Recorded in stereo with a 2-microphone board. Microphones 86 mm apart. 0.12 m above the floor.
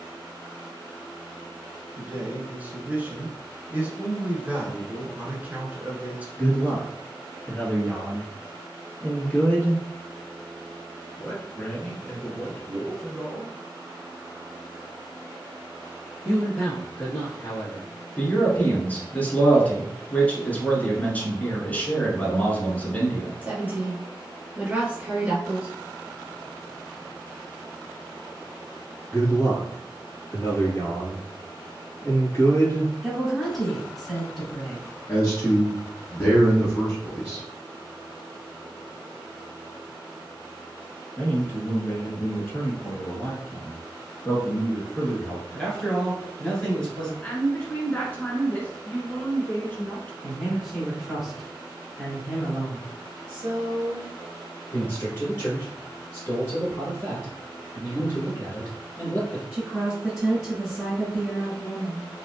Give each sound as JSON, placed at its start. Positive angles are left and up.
{"t": 2.0, "sound": "a man speaking", "side_deg": -20, "distance_m": 1.1}
{"t": 6.4, "sound": "a man speaking", "side_deg": 20, "distance_m": 1.1}
{"t": 11.2, "sound": "a man speaking", "side_deg": 20, "distance_m": 1.5}
{"t": 16.2, "sound": "a man speaking", "side_deg": 30, "distance_m": 1.2}
{"t": 18.2, "sound": "a man speaking", "side_deg": 20, "distance_m": 1.1}
{"t": 23.4, "sound": "a woman speaking", "side_deg": -20, "distance_m": 1.4}
{"t": 29.1, "sound": "a man speaking", "side_deg": 35, "distance_m": 1.9}
{"t": 33.0, "sound": "a woman speaking", "side_deg": 0, "distance_m": 1.7}
{"t": 35.1, "sound": "a man speaking", "side_deg": 35, "distance_m": 1.3}
{"t": 41.2, "sound": "a man speaking", "side_deg": 30, "distance_m": 1.4}
{"t": 45.5, "sound": "a man speaking", "side_deg": 10, "distance_m": 1.9}
{"t": 47.2, "sound": "a woman speaking", "side_deg": 20, "distance_m": 1.2}
{"t": 50.2, "sound": "a man speaking", "side_deg": 0, "distance_m": 1.3}
{"t": 53.3, "sound": "a woman speaking", "side_deg": -25, "distance_m": 1.3}
{"t": 54.7, "sound": "a man speaking", "side_deg": 30, "distance_m": 2.0}
{"t": 59.5, "sound": "a woman speaking", "side_deg": -15, "distance_m": 1.9}